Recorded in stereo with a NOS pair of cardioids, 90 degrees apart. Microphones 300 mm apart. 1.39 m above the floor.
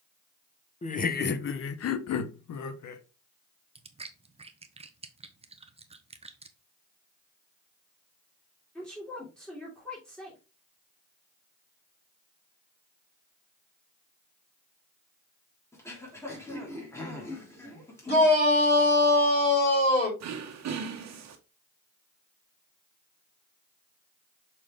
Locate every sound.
0.8 s laughter: 25° left, 1.0 m; by 3.0 s 80° left, 1.4 m
3.8 s chewing: 20° right, 1.0 m
8.8 s a woman speaking: 5° left, 3 m
15.7 s throat clearing: 10° left, 3 m
18.1 s a shout: 20° left, 5 m
20.2 s throat clearing: 60° right, 1.4 m